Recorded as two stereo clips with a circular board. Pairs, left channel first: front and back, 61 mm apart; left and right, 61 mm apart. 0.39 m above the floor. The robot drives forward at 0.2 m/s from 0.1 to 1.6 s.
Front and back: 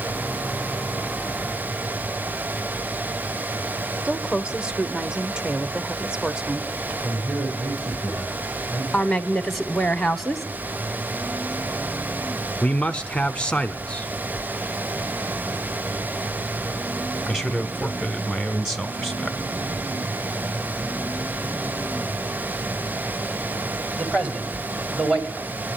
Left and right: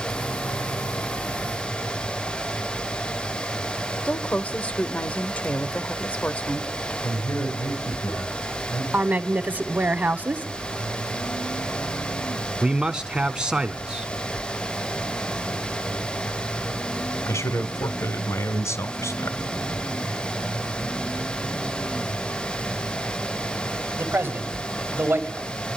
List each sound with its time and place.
4.0 s a woman speaking: 125° left, 0.8 m
7.0 s a man speaking: 120° left, 5.5 m
8.9 s a woman speaking: 80° right, 1.0 m
12.6 s a man speaking: 45° right, 0.9 m
17.3 s a man speaking: 90° left, 1.6 m
23.9 s a man speaking: 115° right, 2.0 m